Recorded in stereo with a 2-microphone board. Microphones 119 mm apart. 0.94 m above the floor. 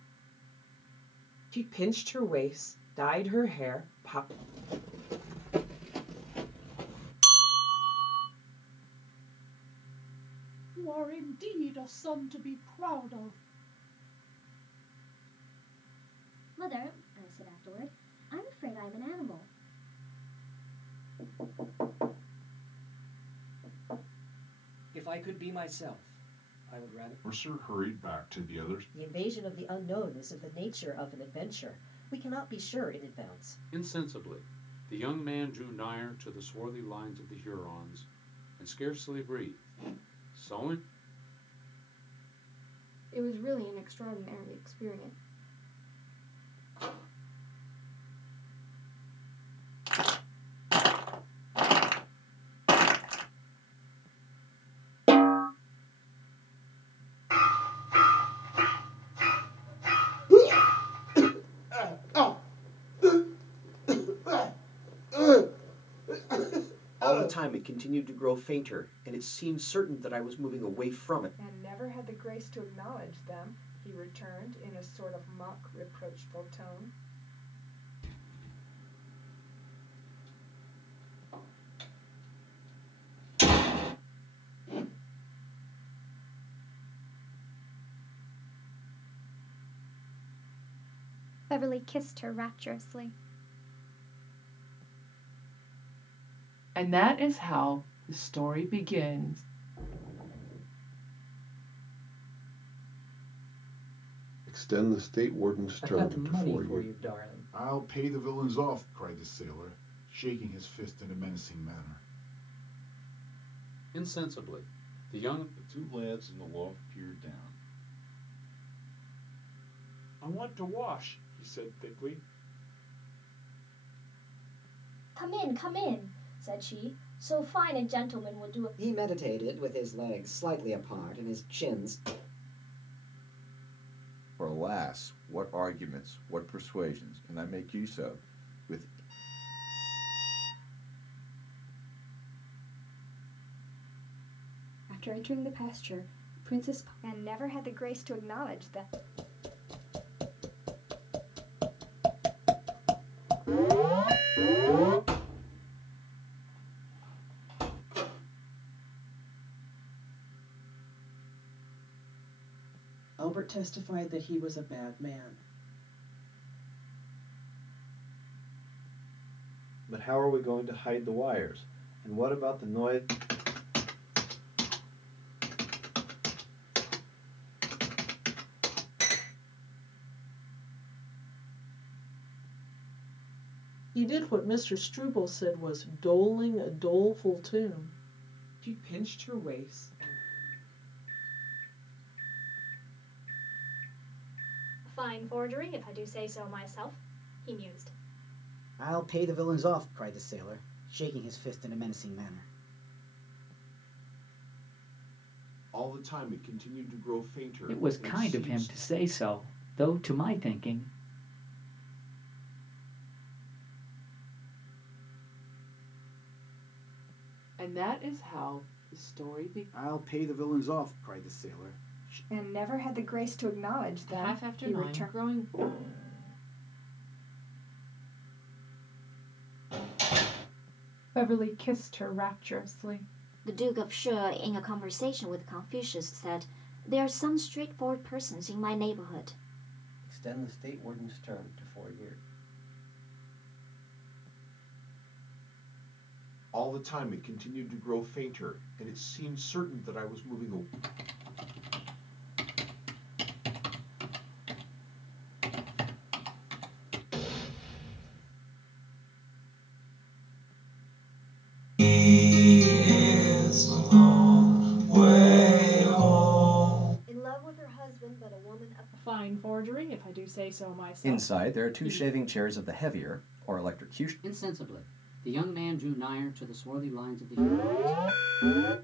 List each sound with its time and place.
1.5 s a woman speaking: 30° left (ahead or behind), 0.8 m
4.3 s running footsteps: 40° right (ahead or behind), 1.3 m; by 7.1 s 25° left (ahead or behind), 1.5 m
7.2 s a bell: 75° right (ahead or behind), 1.1 m
10.8 s a man speaking: 5° right (ahead or behind), 0.6 m
16.6 s a woman speaking: 40° right (ahead or behind), 1.9 m
21.2 s knocking: 90° right, 1.1 m
24.9 s a man speaking: 55° right (ahead or behind), 1.1 m
27.2 s a man speaking: 55° right (ahead or behind), 1.5 m
28.9 s a man speaking: 30° left (ahead or behind), 1.0 m
33.7 s a man speaking: 10° left (ahead or behind), 0.7 m
39.8 s a whoosh: 10° left (ahead or behind), 1.4 m
43.1 s a woman speaking: 25° right (ahead or behind), 0.9 m
46.8 s a microwave: 50° right (ahead or behind), 1.0 m
49.9 s a crack: 45° right (ahead or behind), 1.0 m
55.1 s a snare drum: 55° right (ahead or behind), 0.6 m
57.3 s hammering: 30° right (ahead or behind), 1.3 m
60.3 s a shout: 25° left (ahead or behind), 0.7 m
67.0 s a man speaking: 10° left (ahead or behind), 0.7 m
71.4 s a woman speaking: 10° right (ahead or behind), 1.2 m
78.0 s a door slam: 55° right (ahead or behind), 1.5 m
84.7 s a whoosh: 55° left (ahead or behind), 0.7 m
91.5 s a woman speaking: centre (ahead or behind), 0.5 m
96.8 s a woman speaking: 10° right (ahead or behind), 0.9 m
99.8 s a splash: 5° right (ahead or behind), 1.2 m
104.5 s a man speaking: 35° right (ahead or behind), 0.6 m
105.8 s a man speaking: 45° right (ahead or behind), 1.5 m
107.5 s a man speaking: 45° right (ahead or behind), 1.6 m
113.9 s a man speaking: 40° left (ahead or behind), 0.7 m
115.6 s a man speaking: 50° right (ahead or behind), 1.2 m
120.2 s a man speaking: 25° left (ahead or behind), 0.8 m
125.2 s a woman speaking: 35° right (ahead or behind), 1.5 m
128.8 s a man speaking: 55° right (ahead or behind), 1.2 m
132.1 s a pop: 50° right (ahead or behind), 0.9 m
134.4 s a man speaking: 25° right (ahead or behind), 0.6 m
139.1 s a violin: 80° right, 1.1 m
144.9 s a woman speaking: 60° right (ahead or behind), 1.4 m
147.0 s a woman speaking: 5° right (ahead or behind), 0.5 m
148.9 s tapping: 40° right (ahead or behind), 0.5 m
153.5 s an alarm: 40° right (ahead or behind), 1.9 m
155.1 s a thud: 60° right (ahead or behind), 1.4 m
157.9 s a microwave: 60° right (ahead or behind), 1.1 m
163.2 s a woman speaking: 35° right (ahead or behind), 1.3 m
169.9 s a man speaking: 55° right (ahead or behind), 1.2 m
173.1 s typing on a keyboard: 15° left (ahead or behind), 0.8 m
179.0 s a clink: 60° left (ahead or behind), 0.7 m
183.9 s a woman speaking: 35° left (ahead or behind), 0.7 m
188.6 s a woman speaking: 45° right (ahead or behind), 1.0 m
190.0 s a microwave: 55° right (ahead or behind), 0.9 m
194.8 s a woman speaking: 10° left (ahead or behind), 1.3 m
198.8 s a man speaking: 35° right (ahead or behind), 0.6 m
205.7 s a man speaking: 50° right (ahead or behind), 1.6 m
207.7 s a man speaking: 5° left (ahead or behind), 0.7 m
217.6 s a woman speaking: 35° right (ahead or behind), 1.1 m
219.7 s a man speaking: 20° left (ahead or behind), 0.6 m
222.3 s a woman speaking: 30° right (ahead or behind), 1.0 m
224.1 s a woman speaking: 40° right (ahead or behind), 1.7 m
225.5 s a piano: 70° right (ahead or behind), 0.8 m
229.7 s a door slam: 65° right (ahead or behind), 1.0 m
231.2 s a woman speaking: 35° left (ahead or behind), 0.9 m
233.4 s a woman speaking: 30° right (ahead or behind), 1.1 m
240.0 s a man speaking: 35° right (ahead or behind), 1.6 m
246.5 s a man speaking: 20° left (ahead or behind), 1.5 m
250.7 s typing on a keyboard: 55° right (ahead or behind), 0.6 m
257.1 s an explosion: 5° left (ahead or behind), 1.1 m
261.8 s a guitar: 55° right (ahead or behind), 1.4 m
267.1 s a woman speaking: 15° left (ahead or behind), 1.2 m
268.9 s a woman speaking: 45° right (ahead or behind), 0.6 m
271.0 s a man speaking: 25° right (ahead or behind), 0.6 m
274.2 s a man speaking: 40° right (ahead or behind), 1.8 m
277.4 s an alarm: 10° right (ahead or behind), 1.5 m